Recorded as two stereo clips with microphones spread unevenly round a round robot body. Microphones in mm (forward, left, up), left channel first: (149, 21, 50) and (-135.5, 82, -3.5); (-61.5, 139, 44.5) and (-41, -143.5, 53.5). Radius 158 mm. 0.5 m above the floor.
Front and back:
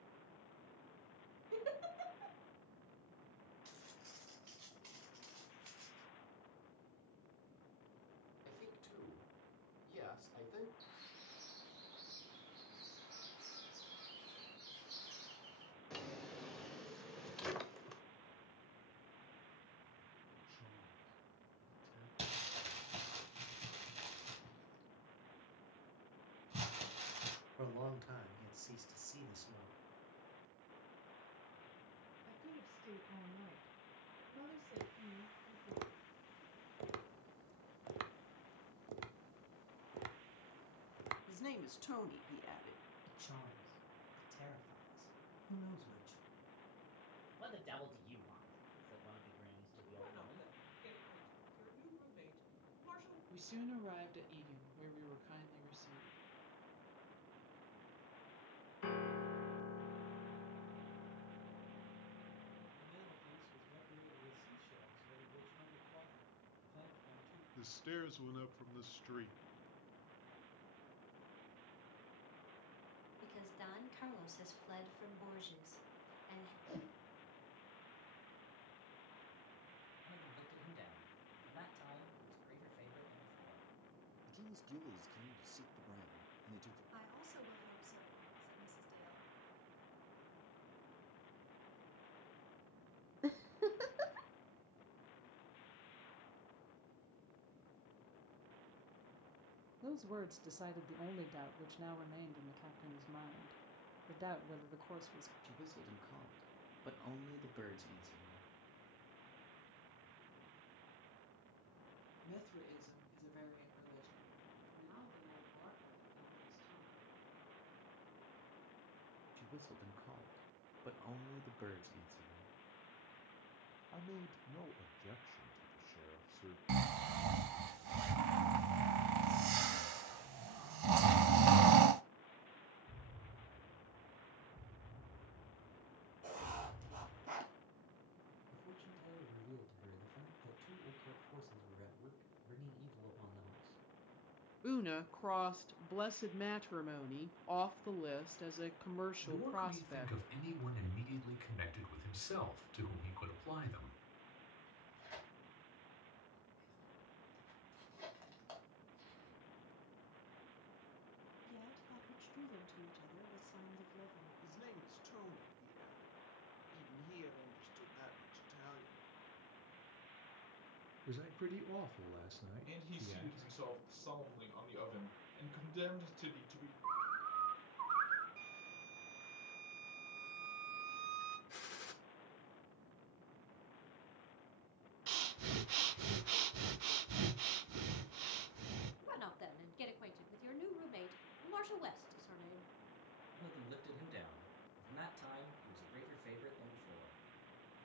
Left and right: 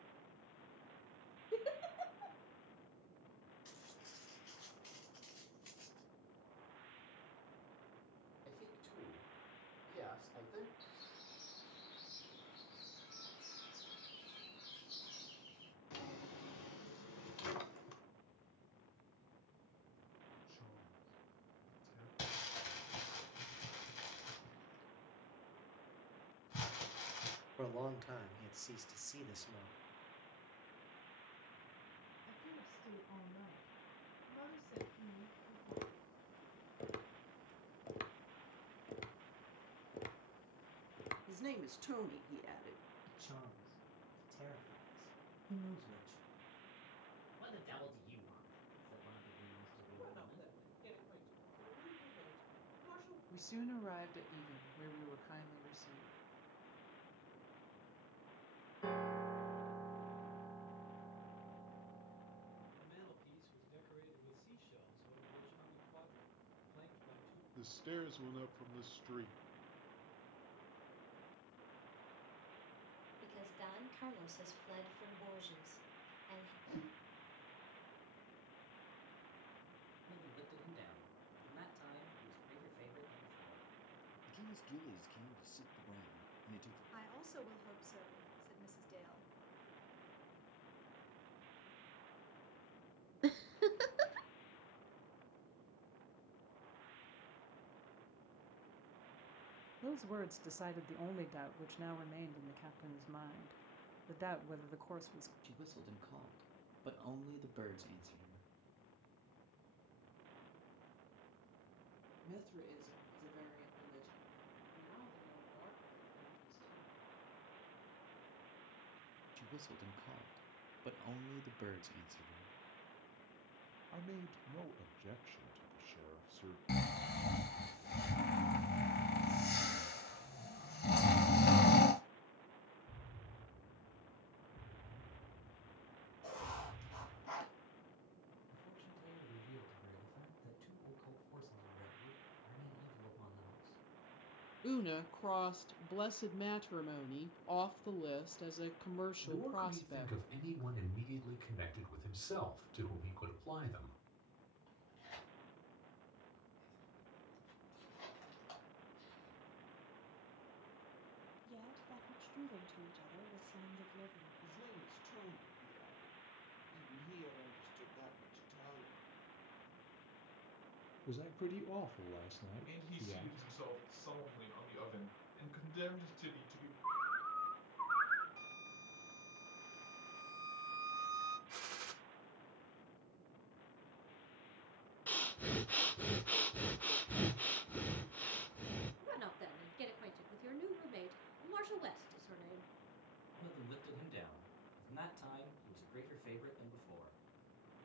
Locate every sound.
1.5 s a giggle: 165° left, 2 m
3.6 s footsteps: 135° left, 4 m; by 6.0 s 140° left, 3 m
8.4 s a man speaking: 10° left, 3 m
10.8 s a bird: 125° left, 3.5 m
15.9 s a drawer: 80° left, 1.3 m
20.3 s a man speaking: 130° left, 5.5 m
22.2 s crumpling: 100° left, 2 m
27.6 s a man speaking: 175° right, 1.8 m
32.3 s a woman speaking: 100° left, 5.5 m
34.8 s tapping: 160° left, 0.7 m
41.3 s a woman speaking: 35° right, 1.2 m
43.1 s a man speaking: 10° right, 2.5 m
47.4 s a man speaking: 80° left, 2.5 m
49.9 s a woman speaking: 15° left, 3 m
53.3 s a woman speaking: 160° left, 1.3 m
58.8 s a piano: 15° left, 2.5 m
62.8 s a man speaking: 105° left, 5 m
67.5 s a man speaking: 20° right, 0.8 m
73.2 s a woman speaking: 20° right, 2.5 m
76.7 s a whoosh: 85° left, 6.5 m
80.0 s a man speaking: 35° right, 3.5 m
84.3 s a man speaking: 120° left, 0.8 m
86.9 s a woman speaking: straight behind, 1.7 m
93.2 s a giggle: 125° right, 0.6 m
99.8 s a woman speaking: 160° right, 0.8 m
105.4 s a man speaking: 125° right, 1.4 m
112.2 s a woman speaking: 25° right, 3 m
114.7 s a woman speaking: 145° left, 2.5 m
119.4 s a man speaking: 130° right, 0.9 m
123.9 s a man speaking: 100° right, 0.8 m
126.7 s snoring: 150° left, 0.6 m
132.9 s an explosion: 95° left, 5.5 m
136.2 s writing: 105° left, 2.5 m
138.5 s a man speaking: 100° left, 4.5 m
144.6 s a woman speaking: 95° left, 0.6 m
149.2 s a man speaking: 20° left, 3 m
154.7 s tearing paper: 90° left, 4.5 m
161.5 s a woman speaking: 30° right, 1.4 m
164.4 s a woman speaking: 30° left, 1.5 m
171.1 s a man speaking: 155° left, 1.0 m
172.7 s a man speaking: 100° left, 5.5 m
176.8 s a bird: 175° left, 1.0 m
178.4 s a flute: 165° right, 0.7 m
181.5 s a gunshot: 70° right, 1.0 m
185.1 s breathing: straight behind, 0.6 m
189.0 s a woman speaking: 40° right, 1.1 m
193.4 s a man speaking: 115° left, 3.5 m